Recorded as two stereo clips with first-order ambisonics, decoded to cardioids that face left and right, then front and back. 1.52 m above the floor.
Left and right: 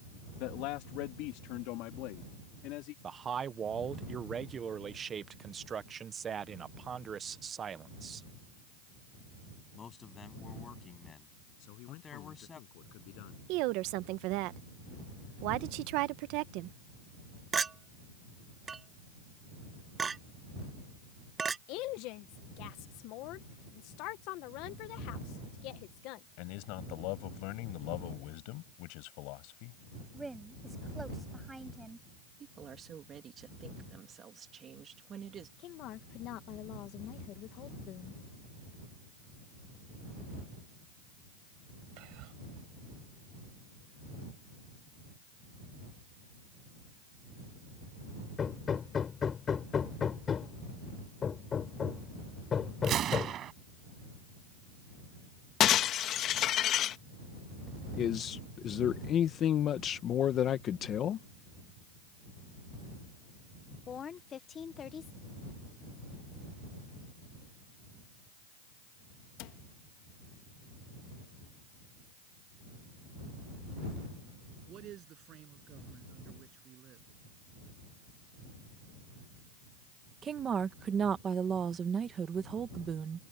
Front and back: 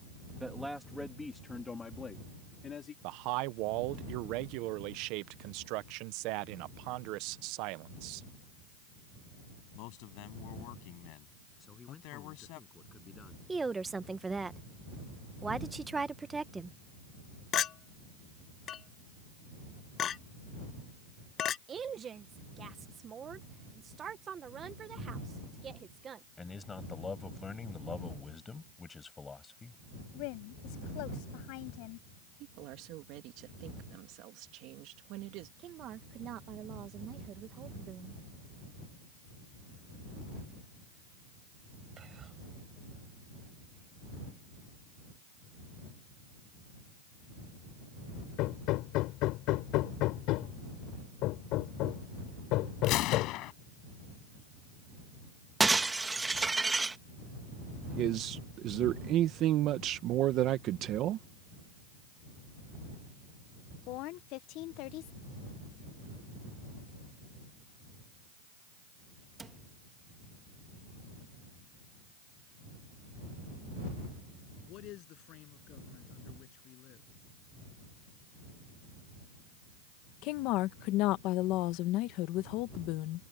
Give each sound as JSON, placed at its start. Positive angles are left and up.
{"t": 0.4, "sound": "a man speaking", "azimuth_deg": 95}
{"t": 3.0, "sound": "a man speaking", "azimuth_deg": -155}
{"t": 9.7, "sound": "a man speaking", "azimuth_deg": 20}
{"t": 11.6, "sound": "a man speaking", "azimuth_deg": 70}
{"t": 13.5, "sound": "a woman speaking", "azimuth_deg": -100}
{"t": 17.5, "sound": "a clink", "azimuth_deg": -30}
{"t": 21.7, "sound": "a woman speaking", "azimuth_deg": 115}
{"t": 26.4, "sound": "a man speaking", "azimuth_deg": 75}
{"t": 30.1, "sound": "a woman speaking", "azimuth_deg": -10}
{"t": 32.4, "sound": "a woman speaking", "azimuth_deg": -150}
{"t": 35.6, "sound": "a woman speaking", "azimuth_deg": 130}
{"t": 42.0, "sound": "whispering", "azimuth_deg": -120}
{"t": 48.4, "sound": "hammering", "azimuth_deg": 25}
{"t": 52.8, "sound": "a gunshot", "azimuth_deg": -35}
{"t": 55.6, "sound": "breaking glass", "azimuth_deg": 105}
{"t": 58.0, "sound": "a man speaking", "azimuth_deg": 140}
{"t": 63.9, "sound": "a woman speaking", "azimuth_deg": 25}
{"t": 69.4, "sound": "a cupboard door", "azimuth_deg": 105}
{"t": 74.7, "sound": "a man speaking", "azimuth_deg": -40}
{"t": 80.2, "sound": "a woman speaking", "azimuth_deg": -25}